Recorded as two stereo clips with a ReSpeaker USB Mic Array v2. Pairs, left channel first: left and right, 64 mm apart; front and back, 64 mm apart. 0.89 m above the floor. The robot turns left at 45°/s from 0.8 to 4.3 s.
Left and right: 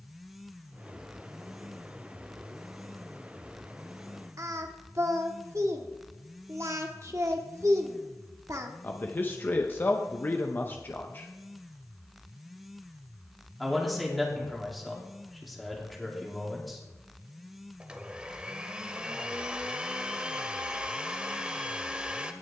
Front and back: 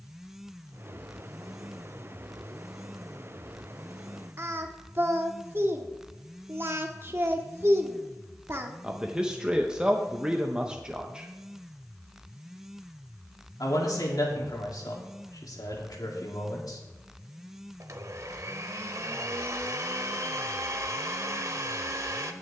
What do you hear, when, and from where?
4.4 s singing: 130° right, 1.0 m
8.8 s a man speaking: 110° left, 0.7 m
13.6 s a man speaking: straight ahead, 2.5 m
17.8 s a blender: 160° right, 0.9 m